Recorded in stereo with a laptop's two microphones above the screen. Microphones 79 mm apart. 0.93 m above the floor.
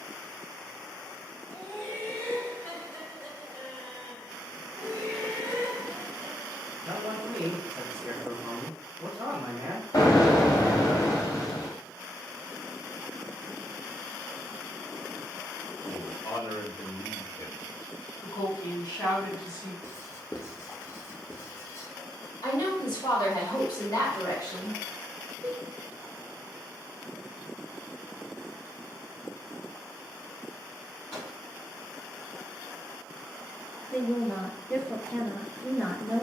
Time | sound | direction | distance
1.5 | laughter | 25° left (ahead or behind) | 0.7 m
6.8 | a man speaking | 15° right (ahead or behind) | 0.7 m
9.9 | an explosion | 45° left (ahead or behind) | 0.8 m
15.8 | a man speaking | 60° left (ahead or behind) | 0.7 m
18.2 | a woman speaking | 50° left (ahead or behind) | 1.0 m
19.8 | writing | 35° left (ahead or behind) | 0.5 m
22.4 | a woman speaking | 55° left (ahead or behind) | 1.2 m
25.4 | a cowbell | 30° right (ahead or behind) | 0.6 m
31.1 | a microwave | 20° left (ahead or behind) | 1.3 m
33.9 | a woman speaking | 25° left (ahead or behind) | 0.9 m